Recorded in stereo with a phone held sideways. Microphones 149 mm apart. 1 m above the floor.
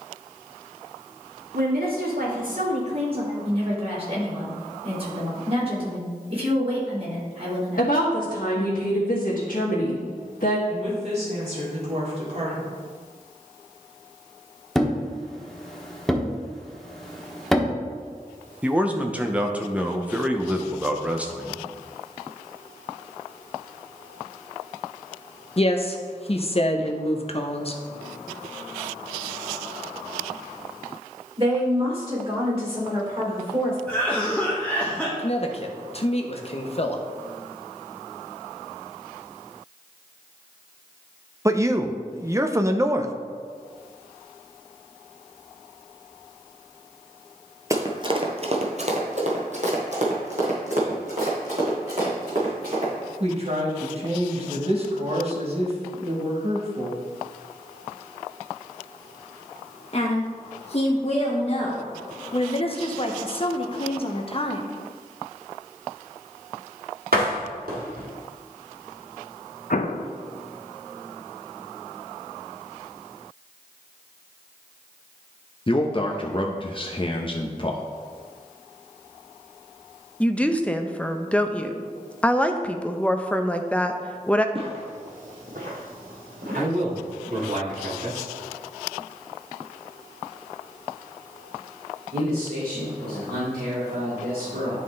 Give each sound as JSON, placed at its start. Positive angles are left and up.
{"t": 1.5, "sound": "a woman speaking", "side_deg": -80, "distance_m": 2.0}
{"t": 3.5, "sound": "a woman speaking", "side_deg": -40, "distance_m": 3.5}
{"t": 7.8, "sound": "a woman speaking", "side_deg": 65, "distance_m": 1.5}
{"t": 10.7, "sound": "a woman speaking", "side_deg": -45, "distance_m": 2.5}
{"t": 14.8, "sound": "a thud", "side_deg": 0, "distance_m": 1.0}
{"t": 18.6, "sound": "a man speaking", "side_deg": -10, "distance_m": 0.7}
{"t": 25.6, "sound": "a woman speaking", "side_deg": 40, "distance_m": 0.6}
{"t": 31.4, "sound": "a woman speaking", "side_deg": -40, "distance_m": 3.5}
{"t": 33.9, "sound": "a cough", "side_deg": 10, "distance_m": 0.8}
{"t": 35.2, "sound": "a man speaking", "side_deg": 40, "distance_m": 0.9}
{"t": 41.5, "sound": "a man speaking", "side_deg": -20, "distance_m": 0.5}
{"t": 47.7, "sound": "running footsteps", "side_deg": -20, "distance_m": 1.1}
{"t": 53.2, "sound": "a man speaking", "side_deg": -40, "distance_m": 1.8}
{"t": 59.9, "sound": "a woman speaking", "side_deg": 45, "distance_m": 1.0}
{"t": 62.3, "sound": "a woman speaking", "side_deg": 40, "distance_m": 0.8}
{"t": 67.1, "sound": "a door slam", "side_deg": -85, "distance_m": 2.5}
{"t": 69.7, "sound": "an explosion", "side_deg": 60, "distance_m": 0.6}
{"t": 75.7, "sound": "a man speaking", "side_deg": 35, "distance_m": 0.6}
{"t": 80.2, "sound": "a woman speaking", "side_deg": 10, "distance_m": 0.6}
{"t": 84.5, "sound": "footsteps", "side_deg": -35, "distance_m": 1.6}
{"t": 86.5, "sound": "a man speaking", "side_deg": -55, "distance_m": 2.5}
{"t": 92.1, "sound": "a man speaking", "side_deg": -75, "distance_m": 3.0}